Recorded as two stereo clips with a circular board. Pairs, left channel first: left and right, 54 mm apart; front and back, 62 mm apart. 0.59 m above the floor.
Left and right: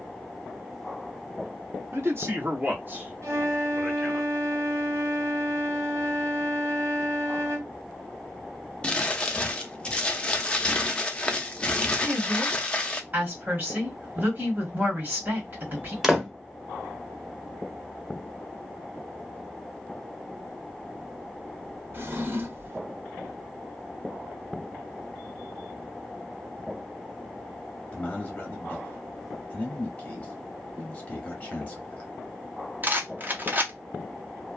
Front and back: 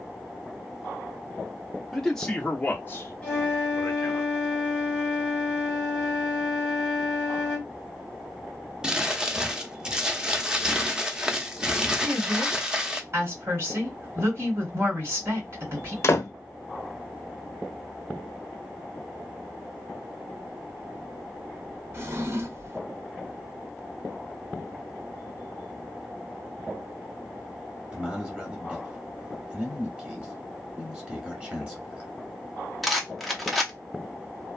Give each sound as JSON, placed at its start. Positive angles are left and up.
{"t": 1.9, "sound": "a man speaking", "azimuth_deg": -90, "distance_m": 0.9}
{"t": 3.2, "sound": "a flute", "azimuth_deg": -70, "distance_m": 1.1}
{"t": 8.8, "sound": "crumpling", "azimuth_deg": 120, "distance_m": 0.5}
{"t": 12.0, "sound": "a woman speaking", "azimuth_deg": -140, "distance_m": 1.9}
{"t": 16.0, "sound": "a door slam", "azimuth_deg": -10, "distance_m": 0.7}
{"t": 21.9, "sound": "a drawer", "azimuth_deg": -135, "distance_m": 0.6}
{"t": 27.9, "sound": "a man speaking", "azimuth_deg": 130, "distance_m": 1.2}
{"t": 32.8, "sound": "a rattle", "azimuth_deg": -90, "distance_m": 0.7}